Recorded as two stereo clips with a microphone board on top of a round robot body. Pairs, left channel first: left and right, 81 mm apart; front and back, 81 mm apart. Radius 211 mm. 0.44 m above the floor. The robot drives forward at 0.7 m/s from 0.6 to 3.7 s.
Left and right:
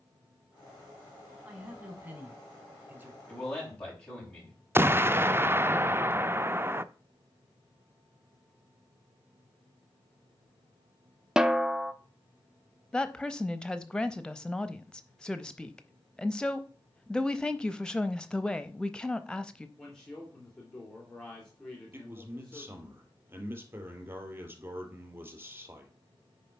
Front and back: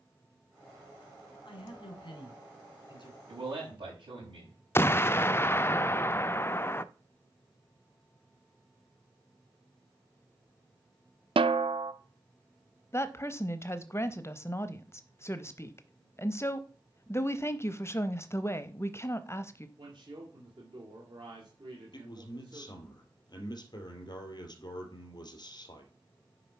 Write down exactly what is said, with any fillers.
I have no penny. It will end by killing me. That personage has granted us an audience, so to speak, and so, though we thank you for showing us the way, we cannot ask you. When she opened the door, her eyes greeted him. It was midsummer, and Miss Berengaria's garden was a sight.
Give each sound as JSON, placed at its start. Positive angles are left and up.
{"t": 1.4, "sound": "a man speaking", "azimuth_deg": -20, "distance_m": 4.0}
{"t": 3.3, "sound": "a man speaking", "azimuth_deg": 160, "distance_m": 5.0}
{"t": 4.8, "sound": "an explosion", "azimuth_deg": -45, "distance_m": 0.7}
{"t": 11.4, "sound": "a snare drum", "azimuth_deg": -170, "distance_m": 0.5}
{"t": 12.9, "sound": "a woman speaking", "azimuth_deg": 20, "distance_m": 0.9}
{"t": 19.8, "sound": "a man speaking", "azimuth_deg": 175, "distance_m": 2.5}
{"t": 21.9, "sound": "a man speaking", "azimuth_deg": -30, "distance_m": 2.5}